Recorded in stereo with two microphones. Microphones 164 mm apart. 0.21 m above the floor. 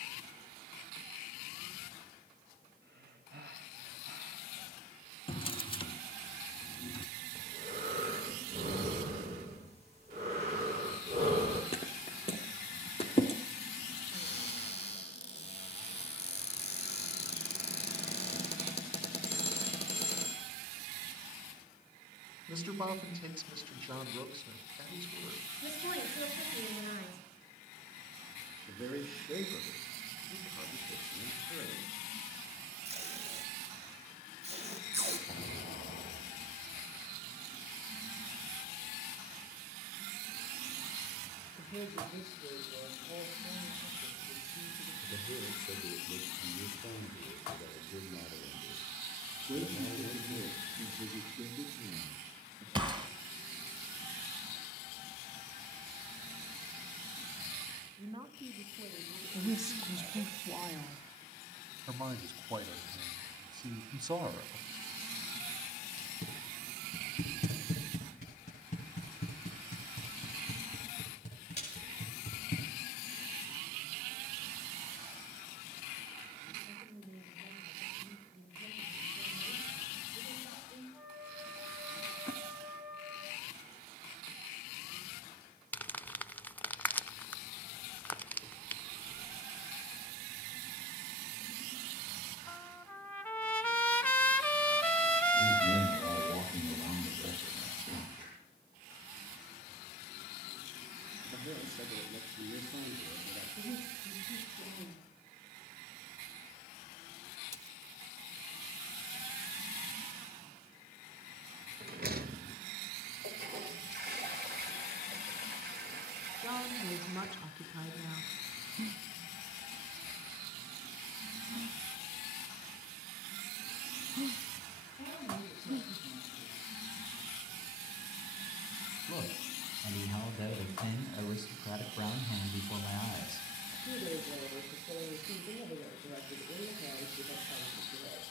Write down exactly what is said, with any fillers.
Mister Boffin takes Mister John Rokesmith at his word. Miss Point, feel tricky in your eyes. The very shape of it is contradiction and strange. Compared to this way, all forms of the key to the The Herald said that it makes a new phone here so that a good model in this. Good model in here, because it's been between. This was worthwhile. Her mind is quite unhinged. See, in sorrow. John is much occupied now. Look, I beheld out a thin, aristocratic brown hand before my eyes. Two days later, the story received another note directed in the carriage with that kind of situation.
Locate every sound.
2.8 s breathing: 70° right (ahead or behind), 3 m
5.3 s a drawer: 30° left (ahead or behind), 0.8 m
7.3 s breathing: 40° right (ahead or behind), 6.5 m
11.7 s a thud: 35° left (ahead or behind), 2 m
14.1 s a cupboard door: 35° left (ahead or behind), 3.5 m
19.3 s a phone ringing: 35° right (ahead or behind), 3 m
22.5 s a man speaking: 30° right (ahead or behind), 1.8 m
25.6 s a woman speaking: 40° left (ahead or behind), 2 m
28.7 s a man speaking: centre (ahead or behind), 3 m
32.9 s tape being pulled: 40° right (ahead or behind), 3 m
35.3 s an explosion: 55° left (ahead or behind), 7 m
41.6 s a man speaking: 20° right (ahead or behind), 6 m
45.0 s a man speaking: 30° left (ahead or behind), 4.5 m
49.5 s a man speaking: 40° right (ahead or behind), 2.5 m
52.8 s a gunshot: 25° right (ahead or behind), 1.2 m
58.0 s a woman speaking: 25° right (ahead or behind), 1.4 m
59.3 s a woman speaking: 5° right (ahead or behind), 1.2 m
61.9 s a man speaking: 25° right (ahead or behind), 1.1 m
66.0 s tape being pulled: 45° left (ahead or behind), 8 m
71.6 s a splash: 40° left (ahead or behind), 7 m
76.6 s a woman speaking: 45° right (ahead or behind), 7 m
80.9 s a flute: 5° right (ahead or behind), 1.9 m
82.3 s a splash: 15° left (ahead or behind), 2 m
85.7 s crumpling: 10° left (ahead or behind), 0.6 m
92.5 s a trumpet: 10° left (ahead or behind), 0.8 m
95.4 s a man speaking: 25° right (ahead or behind), 9 m
101.2 s a man speaking: 60° right (ahead or behind), 2.5 m
103.6 s a woman speaking: 10° left (ahead or behind), 5.5 m
107.5 s a splash: 20° right (ahead or behind), 1.3 m
111.8 s a rattle: 65° right (ahead or behind), 0.8 m
113.2 s a toilet flushing: 70° right (ahead or behind), 2.5 m
116.4 s a woman speaking: 25° right (ahead or behind), 1.9 m
118.8 s a gasp: 50° right (ahead or behind), 0.7 m
125.0 s a woman speaking: 45° left (ahead or behind), 6.5 m
129.1 s a man speaking: 25° left (ahead or behind), 2 m
133.7 s a woman speaking: 15° right (ahead or behind), 6.5 m